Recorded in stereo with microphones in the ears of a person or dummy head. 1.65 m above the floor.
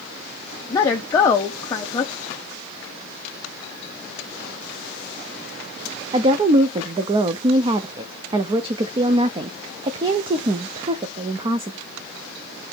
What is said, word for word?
Let her go, cried Hook. A double movement of the globe he inhabited, and of which he could feel nothing, appeared to him perfectly impossible.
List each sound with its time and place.
0.7 s a woman speaking: 15° left (ahead or behind), 0.8 m
6.1 s a woman speaking: 30° right (ahead or behind), 0.5 m